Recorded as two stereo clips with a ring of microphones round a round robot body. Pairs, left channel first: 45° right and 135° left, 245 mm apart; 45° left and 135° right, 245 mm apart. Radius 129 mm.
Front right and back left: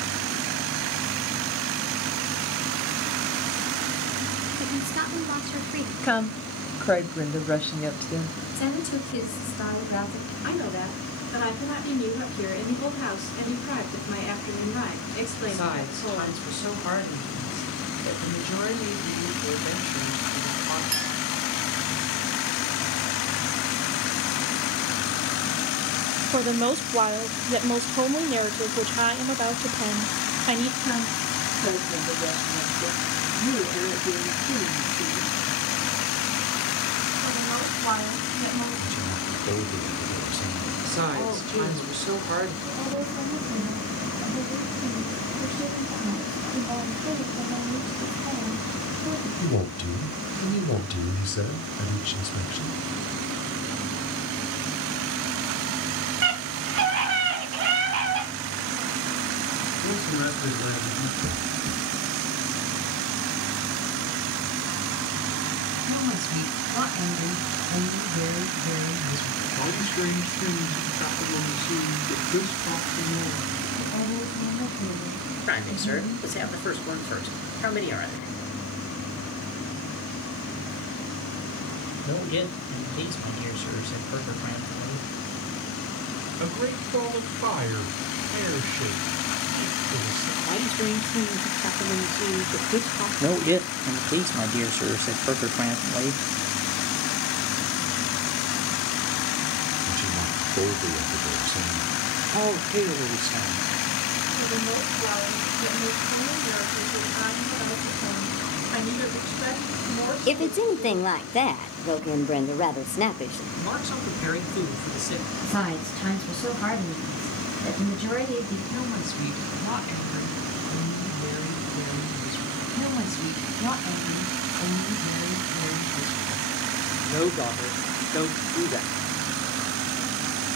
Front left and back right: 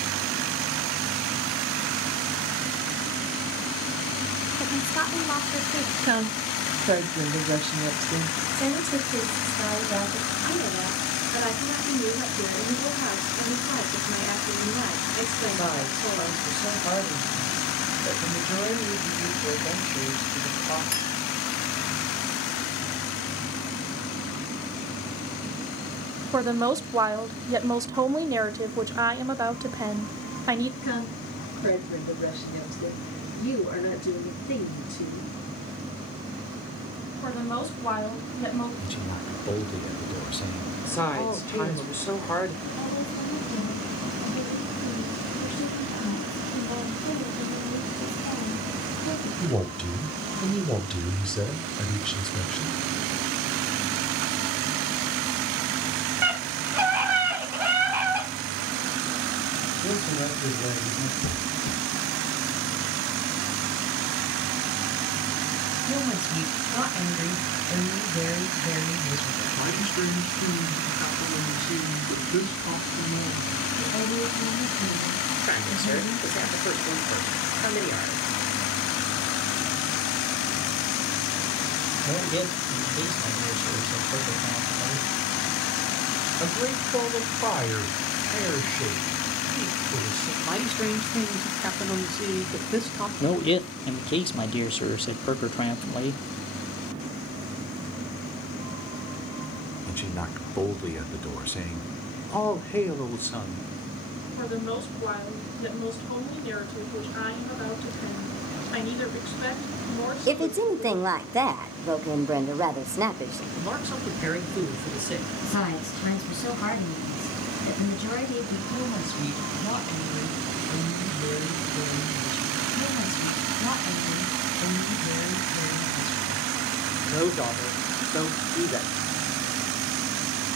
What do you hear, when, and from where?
4.6 s a woman speaking: 125° left, 1.5 m
6.0 s a woman speaking: 120° right, 0.9 m
8.6 s a woman speaking: 45° right, 3.5 m
10.4 s a woman speaking: straight ahead, 6.5 m
15.5 s a woman speaking: 30° right, 2.5 m
20.9 s a clink: 75° left, 7 m
26.3 s a woman speaking: 165° left, 0.7 m
30.8 s a woman speaking: 30° left, 6.5 m
37.2 s a woman speaking: 120° left, 3 m
38.8 s a man speaking: 20° right, 1.7 m
40.8 s a woman speaking: 125° left, 1.9 m
42.6 s a woman speaking: 65° left, 4 m
49.4 s a man speaking: 40° right, 1.9 m
56.2 s a scream: 145° left, 2.0 m
59.8 s a man speaking: 20° right, 3.5 m
61.2 s a squeak: 80° left, 2 m
65.9 s a woman speaking: 140° left, 3 m
69.5 s a man speaking: 15° left, 7.5 m
73.8 s a woman speaking: 5° right, 3.5 m
75.5 s a man speaking: 5° right, 2.5 m
82.0 s a man speaking: 25° right, 3 m
86.4 s a man speaking: 130° left, 2.5 m
90.4 s a man speaking: 50° right, 1.0 m
93.2 s a man speaking: 70° left, 0.7 m
99.9 s a man speaking: 120° left, 1.2 m
104.4 s a woman speaking: 10° left, 7.5 m
110.3 s a woman speaking: 70° right, 0.7 m
113.5 s a man speaking: 55° right, 2 m
115.4 s a woman speaking: 40° left, 6 m
118.7 s a woman speaking: 20° right, 4.5 m
122.8 s a woman speaking: 35° left, 4.5 m
127.1 s a woman speaking: 5° right, 1.3 m